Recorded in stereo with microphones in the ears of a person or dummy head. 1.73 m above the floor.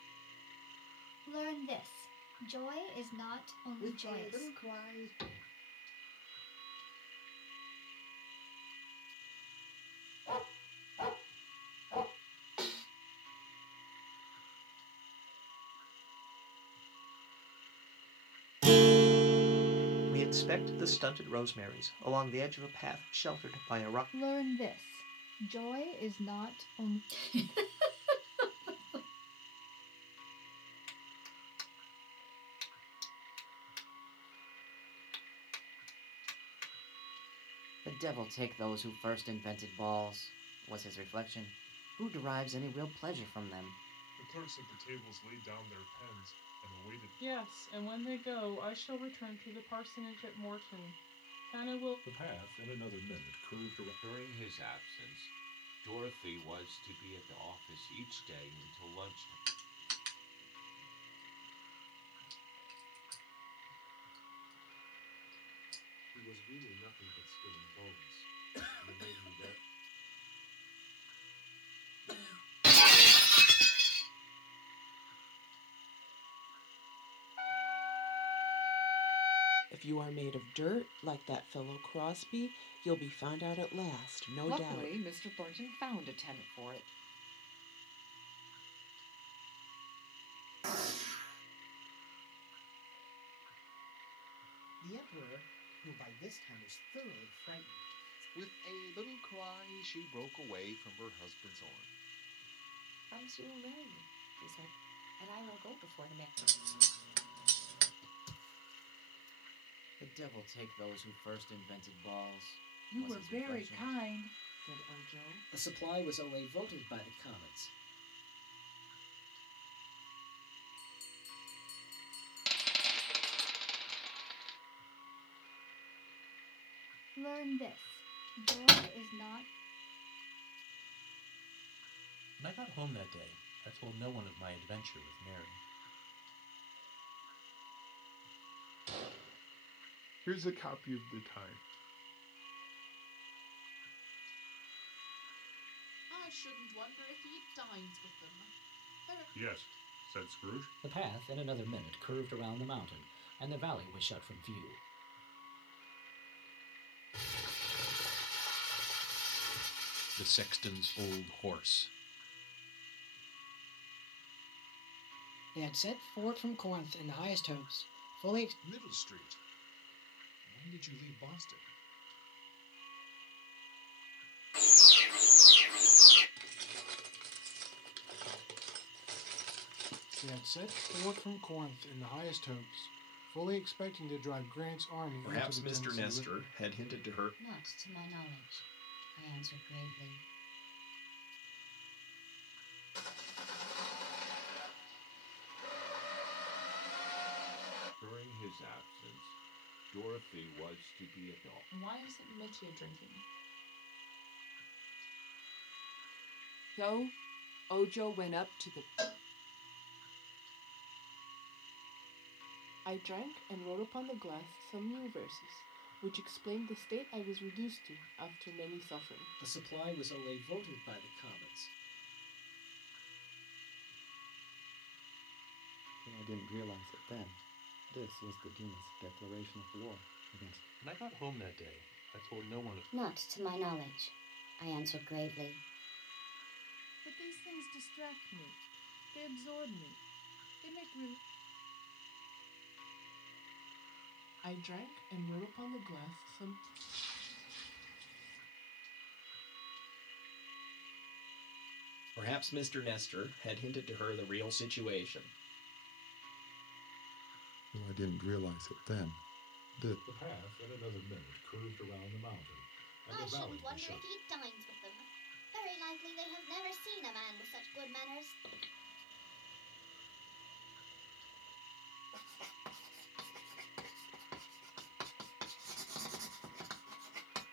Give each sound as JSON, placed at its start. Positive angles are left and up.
{"t": 1.3, "sound": "a woman speaking", "side_deg": 55, "distance_m": 2.0}
{"t": 3.8, "sound": "a man speaking", "side_deg": 45, "distance_m": 0.9}
{"t": 5.2, "sound": "a cupboard door", "side_deg": 45, "distance_m": 2.0}
{"t": 10.3, "sound": "a dog barking", "side_deg": 25, "distance_m": 2.5}
{"t": 12.6, "sound": "a snare drum", "side_deg": 0, "distance_m": 1.4}
{"t": 18.6, "sound": "a guitar", "side_deg": -40, "distance_m": 0.6}
{"t": 20.1, "sound": "a man speaking", "side_deg": -15, "distance_m": 0.8}
{"t": 24.1, "sound": "a woman speaking", "side_deg": 20, "distance_m": 0.6}
{"t": 27.1, "sound": "a giggle", "side_deg": -20, "distance_m": 1.2}
{"t": 30.9, "sound": "a clap", "side_deg": 45, "distance_m": 2.0}
{"t": 37.9, "sound": "a man speaking", "side_deg": -15, "distance_m": 0.8}
{"t": 44.2, "sound": "a man speaking", "side_deg": 50, "distance_m": 1.4}
{"t": 47.2, "sound": "a woman speaking", "side_deg": 25, "distance_m": 1.7}
{"t": 52.0, "sound": "a man speaking", "side_deg": 45, "distance_m": 1.1}
{"t": 54.0, "sound": "a man speaking", "side_deg": -25, "distance_m": 1.4}
{"t": 59.5, "sound": "crushing", "side_deg": -20, "distance_m": 1.2}
{"t": 66.1, "sound": "a man speaking", "side_deg": 45, "distance_m": 1.8}
{"t": 68.5, "sound": "a cough", "side_deg": 40, "distance_m": 1.3}
{"t": 72.6, "sound": "breaking glass", "side_deg": -5, "distance_m": 0.8}
{"t": 77.4, "sound": "a trumpet", "side_deg": 20, "distance_m": 1.0}
{"t": 79.7, "sound": "a woman speaking", "side_deg": 35, "distance_m": 0.5}
{"t": 84.5, "sound": "a woman speaking", "side_deg": -10, "distance_m": 0.8}
{"t": 90.6, "sound": "a gunshot", "side_deg": -30, "distance_m": 0.6}
{"t": 94.8, "sound": "a man speaking", "side_deg": 50, "distance_m": 1.3}
{"t": 98.3, "sound": "a man speaking", "side_deg": 5, "distance_m": 0.6}
{"t": 103.1, "sound": "a woman speaking", "side_deg": -30, "distance_m": 0.9}
{"t": 106.4, "sound": "scissors", "side_deg": -55, "distance_m": 0.6}
{"t": 108.0, "sound": "a crack", "side_deg": 45, "distance_m": 2.0}
{"t": 110.0, "sound": "a man speaking", "side_deg": 60, "distance_m": 1.0}
{"t": 112.9, "sound": "a woman speaking", "side_deg": -5, "distance_m": 1.1}
{"t": 115.5, "sound": "a man speaking", "side_deg": 45, "distance_m": 1.6}
{"t": 120.8, "sound": "a bell", "side_deg": 40, "distance_m": 2.0}
{"t": 122.5, "sound": "a rattle", "side_deg": 0, "distance_m": 0.6}
{"t": 127.2, "sound": "a woman speaking", "side_deg": 5, "distance_m": 0.6}
{"t": 128.5, "sound": "a door slam", "side_deg": 0, "distance_m": 1.0}
{"t": 132.4, "sound": "a man speaking", "side_deg": -45, "distance_m": 0.8}
{"t": 138.9, "sound": "a gunshot", "side_deg": -40, "distance_m": 0.8}
{"t": 140.3, "sound": "a man speaking", "side_deg": 5, "distance_m": 0.5}
{"t": 146.1, "sound": "a woman speaking", "side_deg": 70, "distance_m": 1.5}
{"t": 149.3, "sound": "a man speaking", "side_deg": -40, "distance_m": 1.2}
{"t": 150.8, "sound": "a man speaking", "side_deg": -35, "distance_m": 0.9}
{"t": 157.1, "sound": "crumpling", "side_deg": 15, "distance_m": 1.0}
{"t": 160.2, "sound": "a man speaking", "side_deg": 40, "distance_m": 0.6}
{"t": 165.6, "sound": "a man speaking", "side_deg": 35, "distance_m": 0.9}
{"t": 168.6, "sound": "a man speaking", "side_deg": 80, "distance_m": 0.9}
{"t": 174.5, "sound": "an alarm", "side_deg": 55, "distance_m": 1.1}
{"t": 176.4, "sound": "keys jangling", "side_deg": -35, "distance_m": 0.6}
{"t": 180.2, "sound": "a man speaking", "side_deg": 20, "distance_m": 0.7}
{"t": 185.2, "sound": "a man speaking", "side_deg": 50, "distance_m": 1.1}
{"t": 187.4, "sound": "a woman speaking", "side_deg": 55, "distance_m": 1.8}
{"t": 192.9, "sound": "sawing", "side_deg": 45, "distance_m": 1.9}
{"t": 198.0, "sound": "a man speaking", "side_deg": 35, "distance_m": 0.9}
{"t": 201.7, "sound": "a woman speaking", "side_deg": 60, "distance_m": 1.7}
{"t": 206.8, "sound": "a woman speaking", "side_deg": 30, "distance_m": 0.5}
{"t": 209.0, "sound": "a cowbell", "side_deg": 20, "distance_m": 2.0}
{"t": 212.8, "sound": "a woman speaking", "side_deg": -20, "distance_m": 0.8}
{"t": 219.4, "sound": "a man speaking", "side_deg": 70, "distance_m": 1.8}
{"t": 226.1, "sound": "a man speaking", "side_deg": -10, "distance_m": 0.9}
{"t": 230.8, "sound": "a man speaking", "side_deg": -5, "distance_m": 1.0}
{"t": 232.9, "sound": "a woman speaking", "side_deg": -15, "distance_m": 1.0}
{"t": 237.1, "sound": "a woman speaking", "side_deg": 30, "distance_m": 0.6}
{"t": 244.4, "sound": "a woman speaking", "side_deg": 55, "distance_m": 1.9}
{"t": 246.6, "sound": "a splash", "side_deg": -20, "distance_m": 1.1}
{"t": 252.2, "sound": "a man speaking", "side_deg": 35, "distance_m": 0.8}
{"t": 257.7, "sound": "a man speaking", "side_deg": 55, "distance_m": 0.6}
{"t": 260.1, "sound": "a man speaking", "side_deg": 45, "distance_m": 1.9}
{"t": 263.1, "sound": "a woman speaking", "side_deg": -20, "distance_m": 1.1}
{"t": 268.4, "sound": "breathing", "side_deg": 55, "distance_m": 1.9}
{"t": 272.1, "sound": "writing", "side_deg": -15, "distance_m": 1.1}